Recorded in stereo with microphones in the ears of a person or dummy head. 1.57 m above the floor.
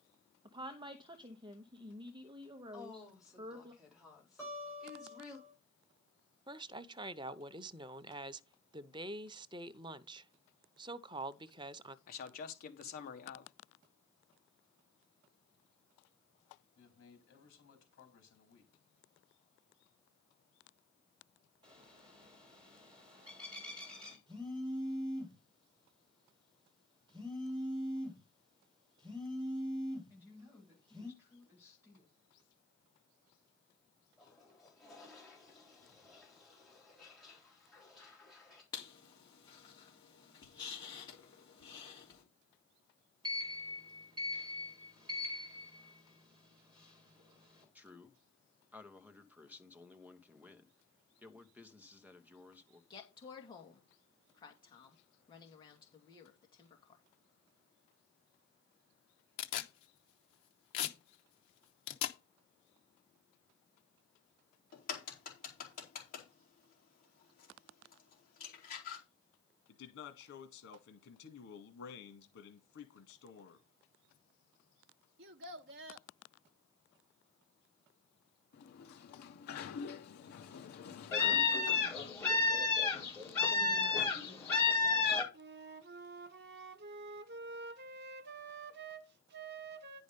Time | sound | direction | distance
0.5 | a woman speaking | 25° right (ahead or behind) | 0.8 m
2.7 | a woman speaking | centre (ahead or behind) | 4.5 m
4.4 | a guitar | 15° right (ahead or behind) | 7 m
6.5 | a woman speaking | 25° right (ahead or behind) | 0.6 m
12.1 | a man speaking | 55° left (ahead or behind) | 1.4 m
16.8 | a man speaking | 75° left (ahead or behind) | 4 m
21.6 | a bird | 25° right (ahead or behind) | 1.9 m
24.3 | a phone buzzing | 25° right (ahead or behind) | 5 m
30.1 | a woman speaking | 10° right (ahead or behind) | 7.5 m
34.2 | a toilet flushing | centre (ahead or behind) | 3.5 m
38.7 | writing | 25° left (ahead or behind) | 3 m
43.2 | a sliding door | 20° right (ahead or behind) | 2.5 m
47.8 | a man speaking | 5° right (ahead or behind) | 1.2 m
52.9 | a woman speaking | 25° left (ahead or behind) | 1.9 m
59.4 | tearing paper | 50° left (ahead or behind) | 0.8 m
64.7 | a crack | 50° left (ahead or behind) | 2.5 m
69.7 | a man speaking | 75° left (ahead or behind) | 1.7 m
75.2 | a child speaking | 60° right (ahead or behind) | 0.7 m
78.5 | a sliding door | 60° left (ahead or behind) | 1.0 m
81.1 | a scream | 15° left (ahead or behind) | 5 m
85.3 | a flute | 55° right (ahead or behind) | 0.8 m